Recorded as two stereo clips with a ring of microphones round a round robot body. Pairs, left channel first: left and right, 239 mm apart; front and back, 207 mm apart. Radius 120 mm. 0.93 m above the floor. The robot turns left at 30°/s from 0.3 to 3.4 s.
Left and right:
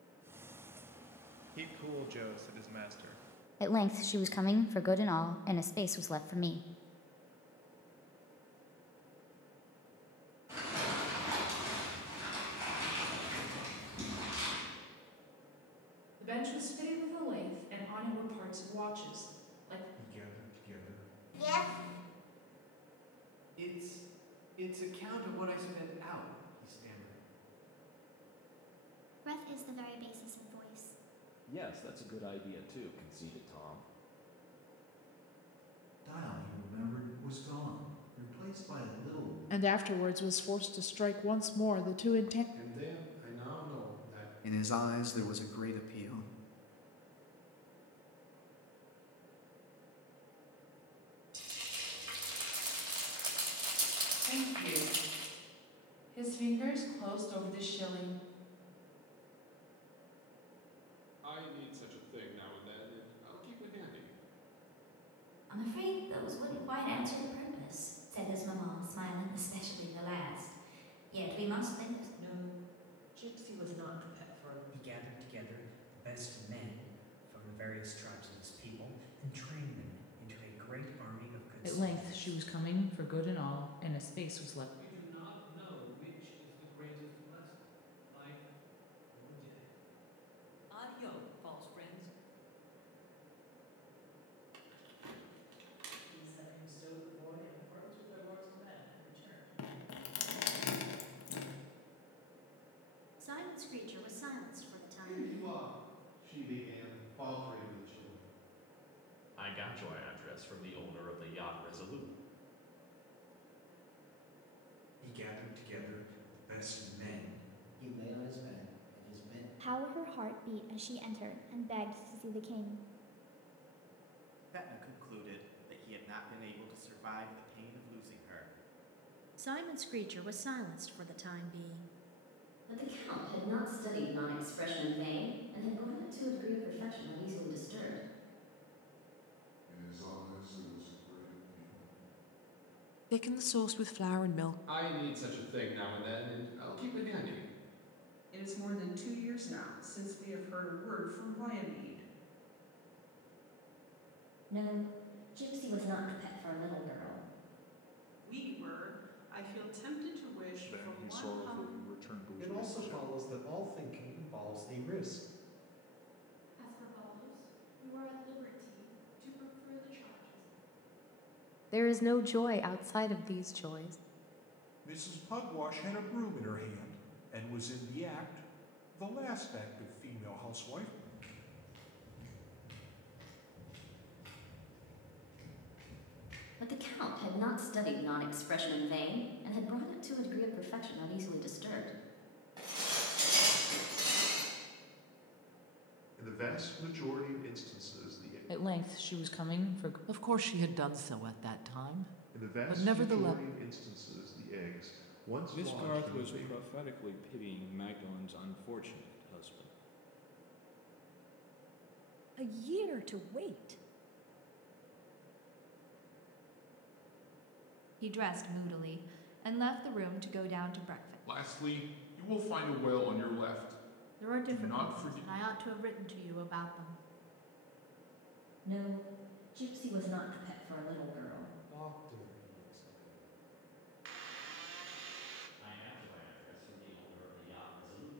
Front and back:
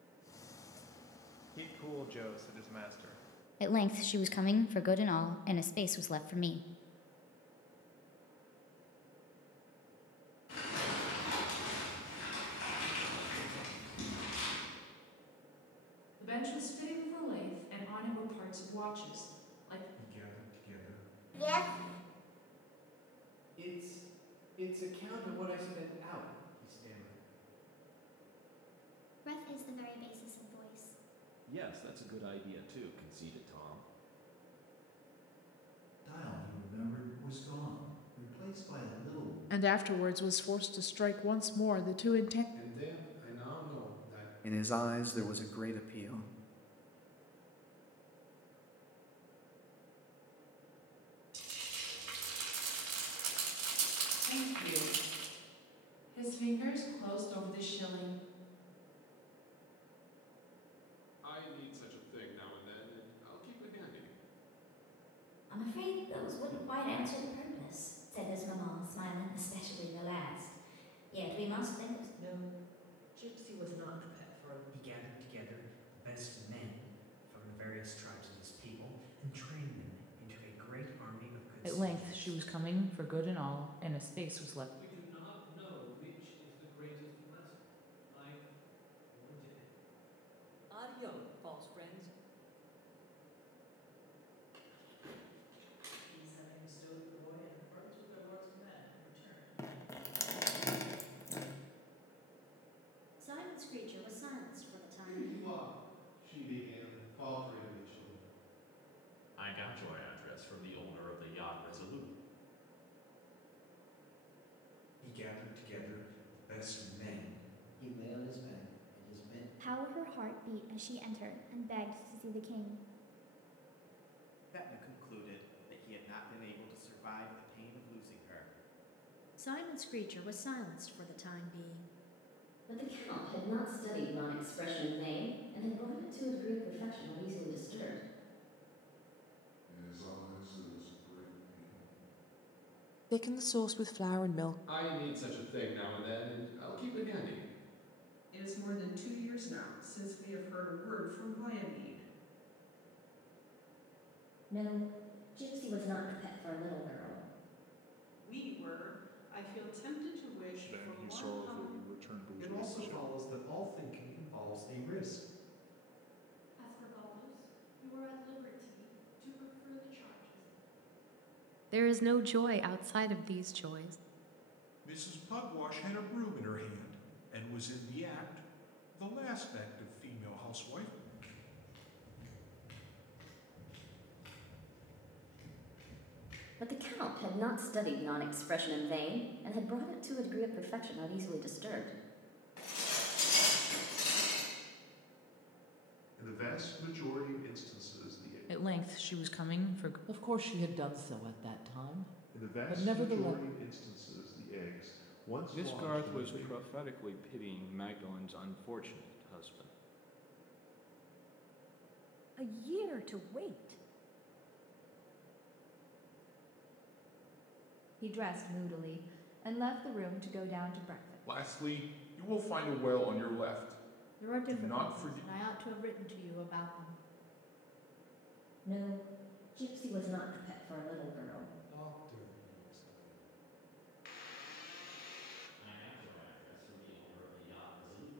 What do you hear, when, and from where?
1.6 s a man speaking: 65° right, 1.0 m; by 3.2 s 115° right, 1.0 m
3.6 s a woman speaking: 20° left, 0.5 m
10.5 s crumpling: 10° right, 6.5 m
16.2 s a woman speaking: 30° right, 4.5 m
20.0 s a man speaking: 10° left, 6 m
21.3 s a child speaking: 80° left, 1.6 m
23.6 s a man speaking: 110° right, 3 m
29.2 s a woman speaking: 55° right, 1.4 m
31.5 s a man speaking: 165° left, 0.8 m
36.0 s a man speaking: 45° right, 4 m
39.5 s a woman speaking: 30° left, 0.7 m
42.5 s a man speaking: 30° right, 3.5 m
44.4 s a man speaking: 80° left, 1.3 m
51.3 s frying: 165° right, 3 m
54.3 s a woman speaking: straight ahead, 5 m
61.2 s a man speaking: 25° right, 2.5 m
65.5 s a woman speaking: 65° right, 4.5 m
72.2 s a woman speaking: 125° right, 3.5 m
74.7 s a man speaking: 140° right, 4 m
81.6 s a woman speaking: 100° left, 0.9 m
84.8 s a man speaking: 40° right, 6.5 m
90.7 s a man speaking: 110° left, 2.5 m
94.5 s keys jangling: 100° right, 2.0 m
96.1 s a man speaking: 20° right, 4.5 m
99.6 s dripping: 75° left, 1.2 m
103.2 s a woman speaking: 115° right, 2.5 m
105.0 s a man speaking: 10° right, 6 m
109.4 s a man speaking: 5° left, 3 m
115.0 s a man speaking: 50° right, 4.5 m
117.8 s a man speaking: 50° right, 5 m
119.6 s a woman speaking: 145° right, 0.8 m
124.5 s a man speaking: 50° right, 1.7 m
129.4 s a woman speaking: 50° right, 0.9 m
132.7 s a woman speaking: 55° right, 4.5 m
139.7 s a man speaking: 30° right, 7 m
143.1 s a woman speaking: 70° left, 0.5 m
144.7 s a man speaking: 45° right, 4 m
148.3 s a woman speaking: straight ahead, 6.5 m
154.5 s a woman speaking: 85° right, 2 m
158.2 s a woman speaking: 60° right, 3 m
160.7 s a man speaking: 150° left, 1.0 m
162.4 s a man speaking: 5° right, 4 m
166.6 s a woman speaking: 35° right, 7 m
171.7 s a woman speaking: 165° left, 0.6 m
174.8 s a man speaking: 10° left, 1.8 m
181.0 s footsteps: 35° right, 5 m; by 186.5 s straight ahead, 7.5 m
186.6 s a woman speaking: 100° left, 2.5 m
192.6 s dishes clattering: 15° right, 4 m
196.2 s a man speaking: straight ahead, 3.5 m
198.5 s a woman speaking: 20° left, 0.8 m
200.1 s a woman speaking: 115° right, 0.6 m
202.3 s a man speaking: 55° right, 1.0 m
205.5 s a man speaking: 80° left, 0.8 m
212.4 s a woman speaking: 105° right, 0.5 m
218.0 s a woman speaking: 100° right, 0.9 m
221.3 s a man speaking: 75° left, 1.6 m
224.2 s a woman speaking: 55° right, 1.2 m
228.7 s a woman speaking: 80° right, 1.9 m
231.7 s a man speaking: 10° left, 2.5 m
234.1 s a squeak: 55° right, 0.9 m
235.6 s a man speaking: 25° right, 6.5 m